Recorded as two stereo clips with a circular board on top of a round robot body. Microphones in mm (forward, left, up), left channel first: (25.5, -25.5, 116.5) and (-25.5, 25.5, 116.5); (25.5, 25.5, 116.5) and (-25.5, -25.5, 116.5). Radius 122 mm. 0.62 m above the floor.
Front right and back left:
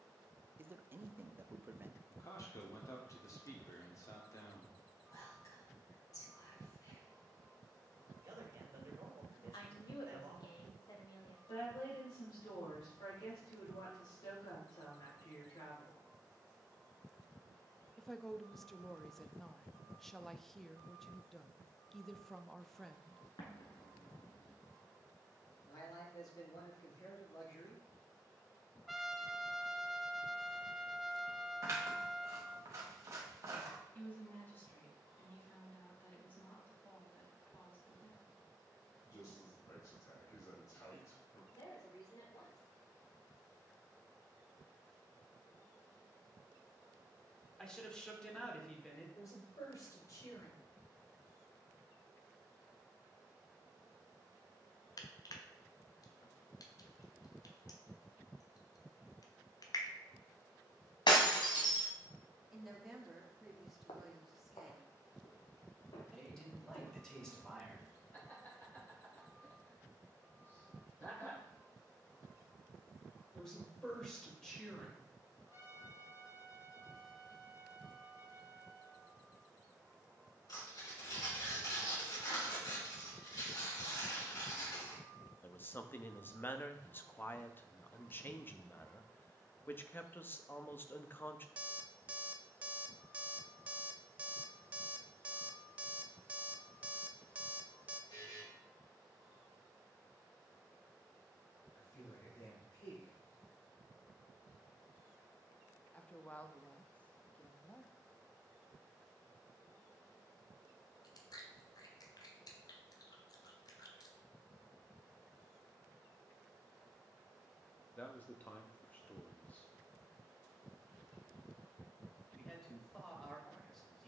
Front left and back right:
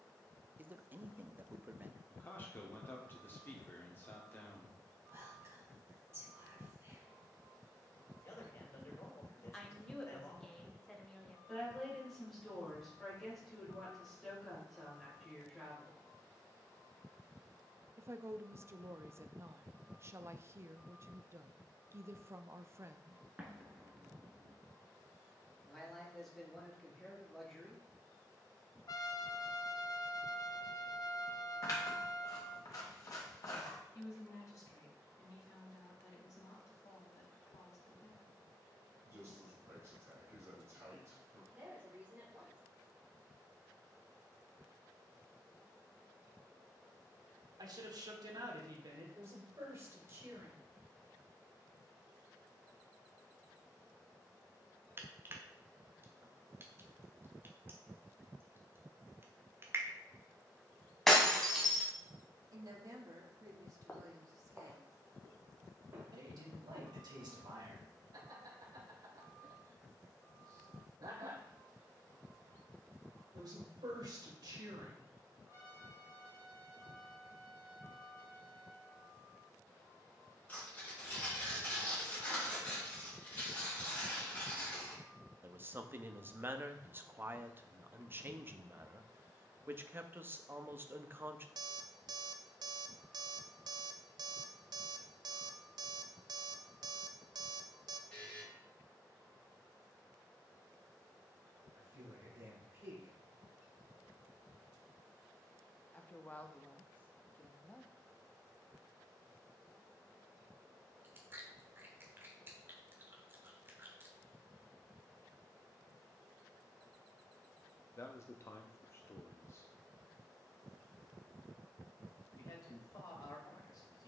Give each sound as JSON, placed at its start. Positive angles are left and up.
{"t": 0.6, "sound": "a man speaking", "azimuth_deg": 175, "distance_m": 0.7}
{"t": 2.1, "sound": "a man speaking", "azimuth_deg": -10, "distance_m": 2.0}
{"t": 5.1, "sound": "whispering", "azimuth_deg": -80, "distance_m": 5.0}
{"t": 8.2, "sound": "a man speaking", "azimuth_deg": 90, "distance_m": 2.0}
{"t": 9.5, "sound": "a woman speaking", "azimuth_deg": -35, "distance_m": 1.7}
{"t": 11.5, "sound": "a woman speaking", "azimuth_deg": -40, "distance_m": 3.5}
{"t": 18.0, "sound": "a woman speaking", "azimuth_deg": -130, "distance_m": 0.7}
{"t": 23.4, "sound": "an explosion", "azimuth_deg": -65, "distance_m": 1.3}
{"t": 25.6, "sound": "a man speaking", "azimuth_deg": -40, "distance_m": 2.5}
{"t": 28.9, "sound": "a trumpet", "azimuth_deg": 45, "distance_m": 0.7}
{"t": 31.6, "sound": "scissors", "azimuth_deg": 90, "distance_m": 1.6}
{"t": 33.9, "sound": "a woman speaking", "azimuth_deg": 10, "distance_m": 3.0}
{"t": 39.0, "sound": "a man speaking", "azimuth_deg": -85, "distance_m": 3.5}
{"t": 41.5, "sound": "a woman speaking", "azimuth_deg": -65, "distance_m": 4.5}
{"t": 47.6, "sound": "a man speaking", "azimuth_deg": -125, "distance_m": 2.0}
{"t": 49.1, "sound": "a woman speaking", "azimuth_deg": -85, "distance_m": 3.0}
{"t": 55.0, "sound": "crushing", "azimuth_deg": -75, "distance_m": 1.0}
{"t": 61.1, "sound": "breaking glass", "azimuth_deg": -40, "distance_m": 1.4}
{"t": 62.5, "sound": "a woman speaking", "azimuth_deg": -140, "distance_m": 1.6}
{"t": 63.9, "sound": "footsteps", "azimuth_deg": -25, "distance_m": 1.4}
{"t": 66.1, "sound": "a man speaking", "azimuth_deg": -125, "distance_m": 3.0}
{"t": 68.1, "sound": "laughter", "azimuth_deg": -110, "distance_m": 3.5}
{"t": 73.3, "sound": "a woman speaking", "azimuth_deg": -125, "distance_m": 3.5}
{"t": 75.5, "sound": "a trumpet", "azimuth_deg": -85, "distance_m": 5.0}
{"t": 80.5, "sound": "tearing paper", "azimuth_deg": -20, "distance_m": 4.5}
{"t": 85.4, "sound": "a man speaking", "azimuth_deg": -90, "distance_m": 0.9}
{"t": 91.6, "sound": "an alarm clock", "azimuth_deg": -155, "distance_m": 0.5}
{"t": 98.1, "sound": "a buzzer", "azimuth_deg": -25, "distance_m": 4.5}
{"t": 101.7, "sound": "a man speaking", "azimuth_deg": -90, "distance_m": 3.5}
{"t": 105.9, "sound": "a woman speaking", "azimuth_deg": 5, "distance_m": 1.0}
{"t": 111.0, "sound": "chewing", "azimuth_deg": -75, "distance_m": 1.1}
{"t": 118.0, "sound": "a man speaking", "azimuth_deg": 15, "distance_m": 0.7}
{"t": 122.3, "sound": "a man speaking", "azimuth_deg": 40, "distance_m": 2.5}